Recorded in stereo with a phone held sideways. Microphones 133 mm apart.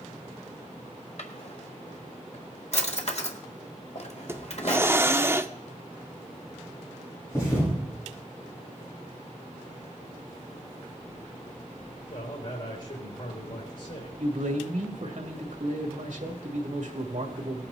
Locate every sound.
1.2 s a drawer: 55° left (ahead or behind), 1.3 m
4.3 s a hiss: 20° right (ahead or behind), 0.6 m
7.3 s a thud: 25° left (ahead or behind), 8.5 m
12.1 s a man speaking: 65° left (ahead or behind), 3 m
14.2 s a man speaking: 70° right (ahead or behind), 2.5 m